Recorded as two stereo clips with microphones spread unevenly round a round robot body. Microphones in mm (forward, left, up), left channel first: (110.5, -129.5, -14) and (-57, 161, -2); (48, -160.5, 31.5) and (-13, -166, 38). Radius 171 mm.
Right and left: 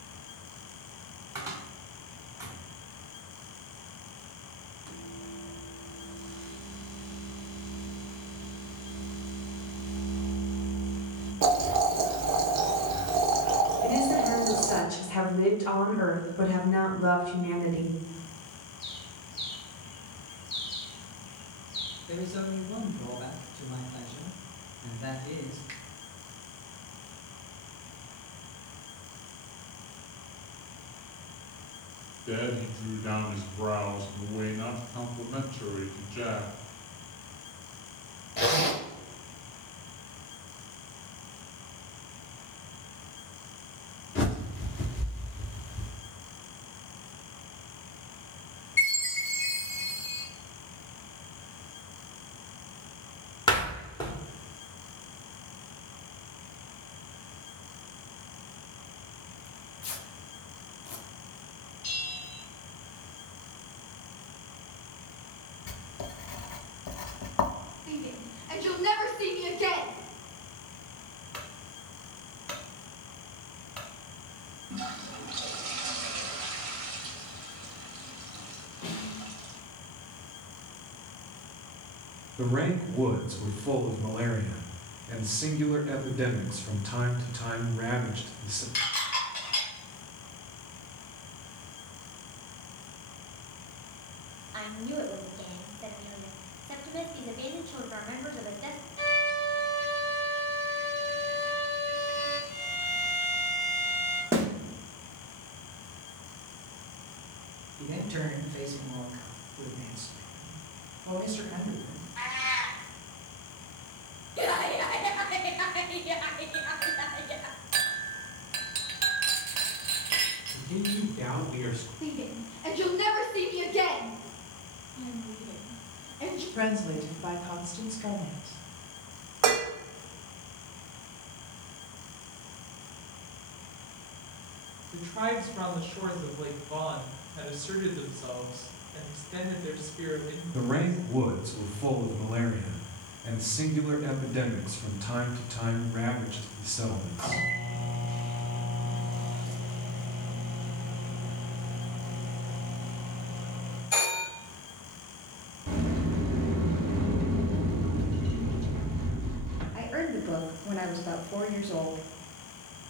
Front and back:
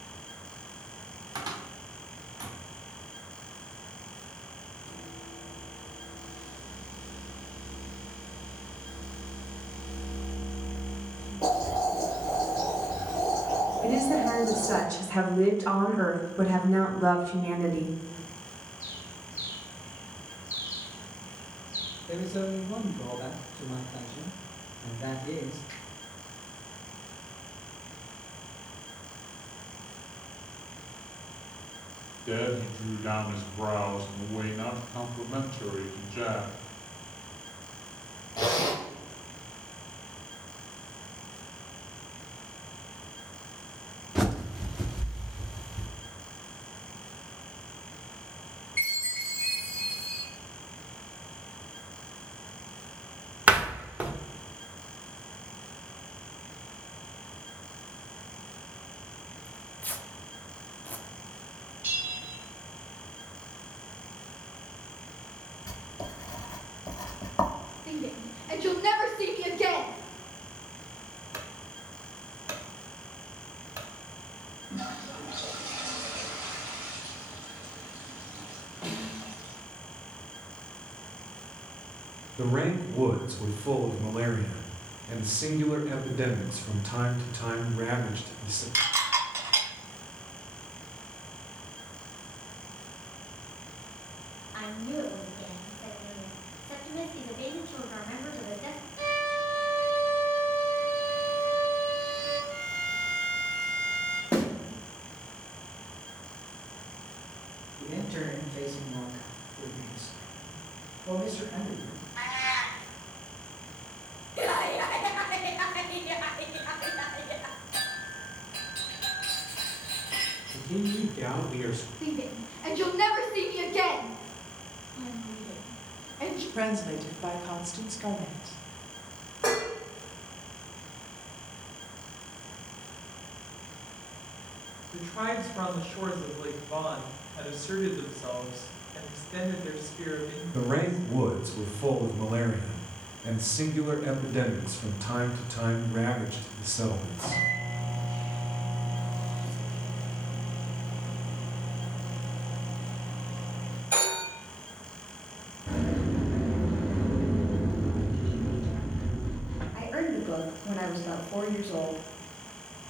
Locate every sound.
1.4 s a cupboard door: 160° right, 0.6 m
4.9 s a microwave: 100° left, 1.2 m
11.4 s boiling: 70° left, 0.6 m
13.8 s a woman speaking: 70° right, 1.7 m
18.8 s a bird: 110° right, 1.9 m
22.1 s a man speaking: 30° right, 0.9 m
25.7 s a finger snap: 35° left, 0.7 m
32.3 s a man speaking: 55° right, 1.4 m
38.4 s a zipper: 5° left, 0.7 m
44.1 s a bird: 80° right, 0.9 m
48.8 s a chime: 15° left, 1.5 m
53.5 s a door slam: 120° right, 0.7 m
59.5 s tearing paper: 50° right, 0.5 m
61.8 s a bell: 115° right, 0.8 m
65.7 s writing: 30° right, 0.6 m
67.9 s a shout: 70° right, 1.9 m
71.3 s a clunk: 150° right, 0.6 m
74.7 s a toilet flushing: 140° left, 0.7 m
78.8 s a snare drum: 90° right, 1.7 m
82.4 s a man speaking: 160° right, 0.7 m
88.8 s dishes clattering: 120° right, 0.8 m
94.5 s a woman speaking: 45° left, 0.8 m
99.0 s a violin: 5° left, 1.4 m
102.5 s a violin: 65° right, 1.1 m
104.3 s a snare drum: 40° left, 0.9 m
107.8 s a man speaking: 105° left, 0.8 m
112.2 s a cat meowing: 40° right, 1.4 m
114.4 s laughter: straight ahead, 0.7 m
116.5 s a clink: 110° left, 0.8 m
120.5 s a man speaking: 80° right, 1.9 m
122.0 s a shout: 20° right, 0.6 m
126.5 s a woman speaking: 85° right, 1.1 m
129.4 s dishes clattering: 80° left, 1.0 m
134.9 s a woman speaking: 55° left, 1.1 m
140.5 s a man speaking: 155° right, 0.8 m
147.2 s a microwave: 30° left, 1.0 m
153.9 s a phone ringing: 60° right, 1.9 m
155.7 s a sliding door: 85° left, 1.2 m
159.7 s a woman speaking: 15° left, 0.8 m